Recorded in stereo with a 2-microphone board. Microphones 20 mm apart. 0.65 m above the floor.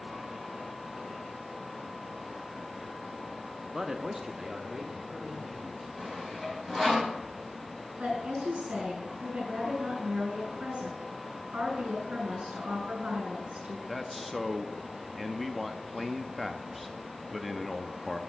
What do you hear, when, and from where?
3.7 s a man speaking: 25° right (ahead or behind), 0.7 m; by 5.9 s 15° right (ahead or behind), 2.5 m
6.0 s sawing: 10° left (ahead or behind), 5 m
8.0 s a woman speaking: 65° right (ahead or behind), 6 m
13.9 s a man speaking: 5° left (ahead or behind), 0.8 m